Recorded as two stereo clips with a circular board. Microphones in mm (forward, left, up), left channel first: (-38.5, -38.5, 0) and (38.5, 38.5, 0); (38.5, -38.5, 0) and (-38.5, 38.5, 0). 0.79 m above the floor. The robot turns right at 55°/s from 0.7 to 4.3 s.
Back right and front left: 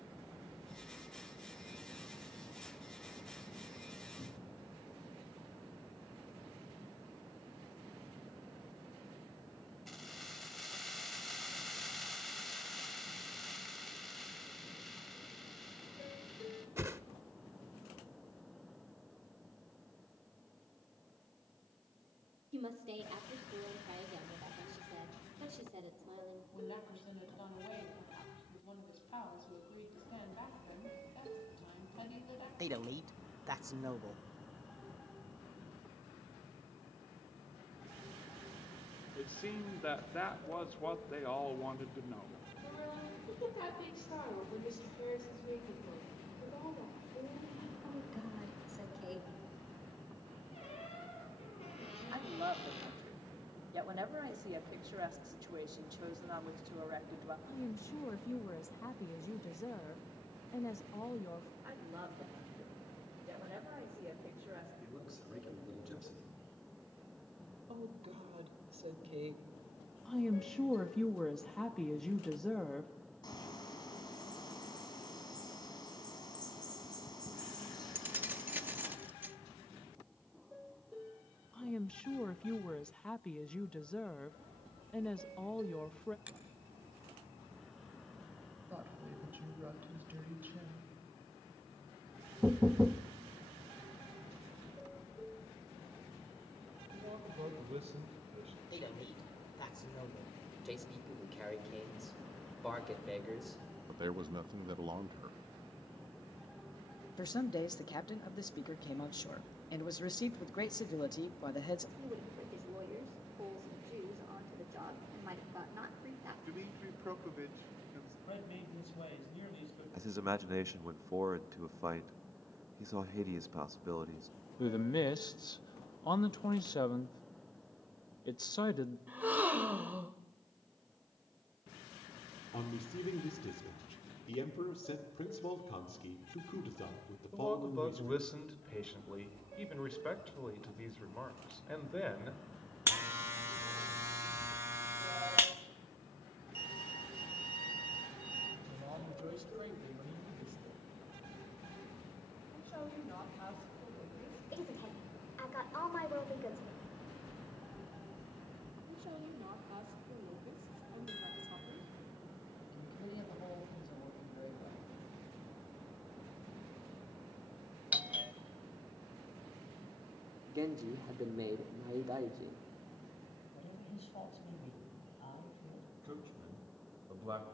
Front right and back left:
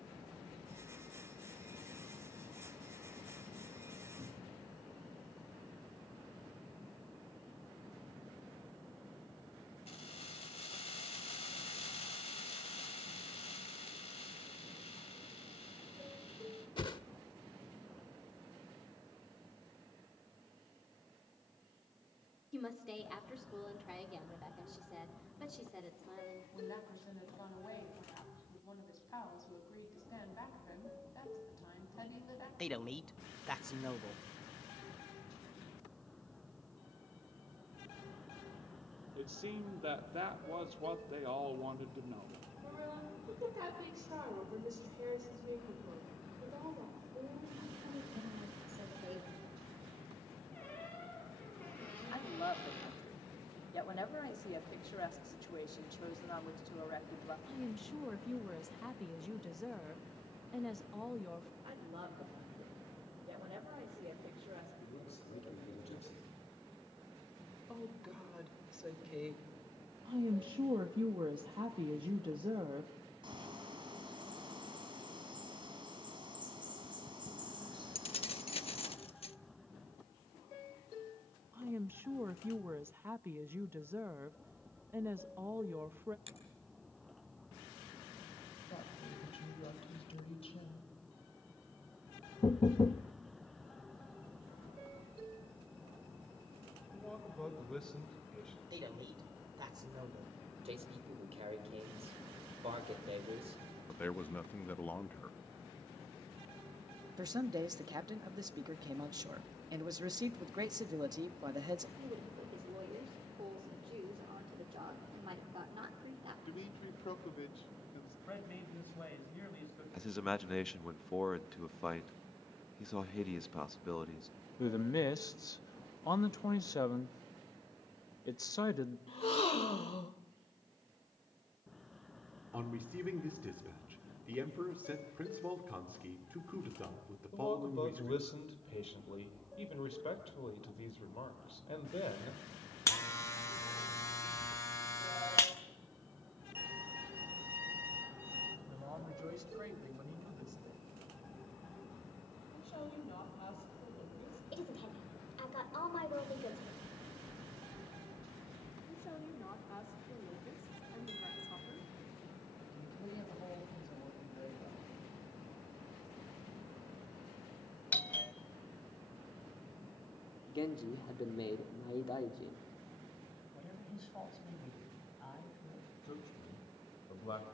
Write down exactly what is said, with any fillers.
You must stay after school and try again, Rebecca, she said, but she said it smiling. When that person had gone away, perhaps, with one of his pals who agreed to stand back then, that's the time Teddy lit up. They don't eat. That's noble. It seemed that that was what they all wanted to know. Marilla, look at that big star over Mister Ferris's reading room, with all the holes. Oh, God, said Kate. I love the country. Yet whenever I see a picturesque situation chosen on which to erect a dwelling, I am sure if you were as happy as you deserve, and as all your... I love the country. Yet whenever I see a picturesque... It looks really fantastic. Oh, God, said Kate. I am sure if you were as happy as you deserve... I am sure if you were as happy as you deserve, and as all your friends... Thoughtfully, the Jew rubbed his dirty chin. The walkabout listened mercilessly. They don't eat. That's noble. Face people who carry canes, bark at beggars. But there was nothing that alarmed her. For some days, the captain of the Speaker came on shore, and was received with great civility by the heads of... He would have put his lawyers, Poles, and Jews onto the job, and might have got not creeped out. Dmitri Prokofiev... Fred made this way as nearly as quickly... As his imagination went forward to a fight, he saw hideous possibilities. Through the mists, on the twenty-seventh, it sighted... On receiving this dispatch, the Emperor sent Prince Volkonsky to Kutuzov with the, the following remarks. The listened patiently, even respectfully, to these remarks, and then... Milan rejoiced greatly when he knew this thing. And shall you not pass for worthless? It isn't heavy. I've got all my worldly goods in it. And shall you not pass for locusts and the grasshoppers? In Kitty and the whole, things are working very well. Genji had been made Naidaijin. Whatever his faults may be, I forgive. Coachman, a black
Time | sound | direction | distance
4.2 | a cupboard door | 175° right | 8.5 m
9.9 | keys jangling | 45° right | 3.5 m
16.8 | a whoosh | 15° right | 0.7 m
22.5 | a woman speaking | 45° left | 2 m
26.5 | a woman speaking | 100° right | 7 m
32.6 | a man speaking | 35° left | 0.7 m
39.1 | a man speaking | 150° left | 1.4 m
42.6 | a woman speaking | 175° right | 3.5 m
47.8 | a woman speaking | 135° left | 5 m
50.5 | a squeak | 120° right | 8.5 m
52.1 | a woman speaking | straight ahead | 2 m
57.5 | a woman speaking | 130° right | 0.9 m
61.6 | a woman speaking | 110° left | 3.5 m
64.8 | a man speaking | 45° right | 9.5 m
67.7 | a woman speaking | 50° left | 3 m
70.0 | a woman speaking | 140° left | 1.1 m
73.2 | a bird | 175° left | 4 m
78.0 | keys jangling | 25° right | 0.8 m
81.5 | a woman speaking | 160° left | 0.5 m
86.3 | a finger snap | 125° left | 5 m
88.7 | a woman speaking | 25° right | 4.5 m
92.4 | knocking | 40° right | 0.7 m
96.9 | a man speaking | 45° left | 3.5 m
98.7 | a man speaking | straight behind | 3 m
100.7 | a man speaking | 135° left | 3.5 m
103.9 | a man speaking | 25° left | 0.5 m
107.2 | a man speaking | straight behind | 0.9 m
112.0 | a woman speaking | 105° left | 2 m
116.4 | a man speaking | 20° right | 1.4 m
118.3 | a man speaking | 120° right | 5 m
119.9 | a man speaking | 35° left | 0.6 m
124.6 | a man speaking | 95° right | 0.6 m
129.1 | a gasp | 30° right | 1.2 m
132.5 | a man speaking | 155° right | 2 m
137.3 | a man speaking | 55° right | 3 m
142.9 | a buzzer | 5° right | 1.1 m
146.6 | a violin | 160° right | 1.1 m
148.7 | a man speaking | 80° left | 4.5 m
152.5 | a woman speaking | 60° right | 5.5 m
154.5 | a woman speaking | 70° right | 2.5 m
156.8 | knocking | 45° right | 1.7 m
158.9 | a woman speaking | 20° left | 2.5 m
161.1 | a chime | 145° left | 6 m
162.7 | a man speaking | 95° right | 5 m
167.9 | a doorbell | 5° right | 0.8 m
170.5 | a man speaking | 5° right | 1.8 m
173.5 | a man speaking | 130° right | 4.5 m
175.9 | a man speaking | 20° right | 3.5 m